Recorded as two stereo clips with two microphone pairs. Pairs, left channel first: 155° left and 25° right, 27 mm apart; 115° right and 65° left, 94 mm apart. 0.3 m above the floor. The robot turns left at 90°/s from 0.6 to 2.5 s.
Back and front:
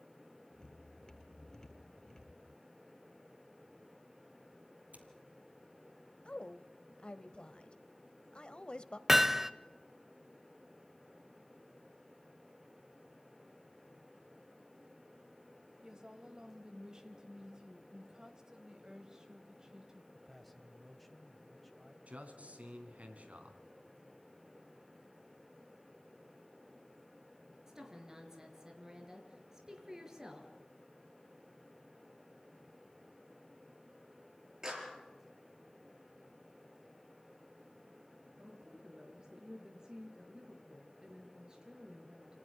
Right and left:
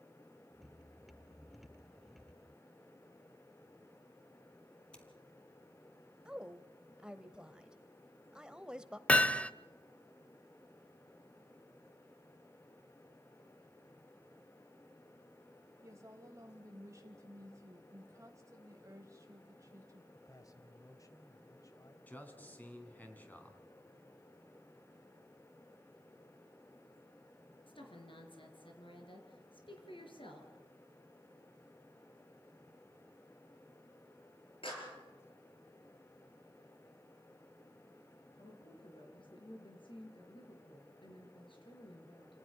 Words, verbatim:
Oh, I replied. I always bought... Yes, all along been wishing to meet you and constantly urged Shukichi to pass an emotion which I... Just seen Henshaw. Stuff and nonsense, said Miranda. Speak for yourself. Our paper notes that you have been seeing from Liverpool and in Australia about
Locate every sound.
4.9 s scissors: 40° right, 3 m
6.2 s a woman speaking: 140° left, 1.1 m
9.1 s hammering: 75° right, 0.7 m
15.8 s a woman speaking: 30° left, 1.3 m
20.1 s a man speaking: 120° right, 1.7 m
22.1 s a man speaking: 45° right, 3.5 m
27.7 s a woman speaking: 95° right, 4 m
34.6 s a clap: 95° right, 6 m
38.4 s a woman speaking: 90° right, 5.5 m